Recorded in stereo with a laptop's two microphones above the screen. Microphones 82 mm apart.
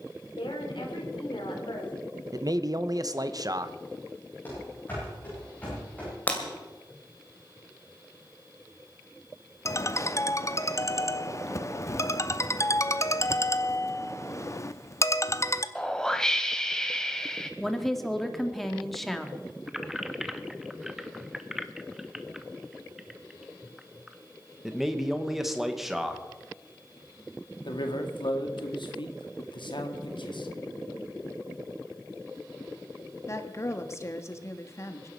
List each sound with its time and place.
0.4 s a woman speaking: 85° left, 3.5 m
2.3 s a man speaking: 50° right (ahead or behind), 0.7 m
4.5 s running footsteps: 25° left (ahead or behind), 8 m; by 6.1 s 20° left (ahead or behind), 8.5 m
6.3 s breaking glass: 20° left (ahead or behind), 2 m
9.7 s a ringtone: 35° left (ahead or behind), 0.7 m
15.8 s a whoosh: 5° left (ahead or behind), 1.3 m
17.6 s a woman speaking: centre (ahead or behind), 1.9 m
19.7 s keys jangling: 5° right (ahead or behind), 0.9 m
24.6 s a man speaking: centre (ahead or behind), 1.1 m
27.6 s a man speaking: 75° left (ahead or behind), 1.7 m
33.3 s a woman speaking: 35° left (ahead or behind), 1.6 m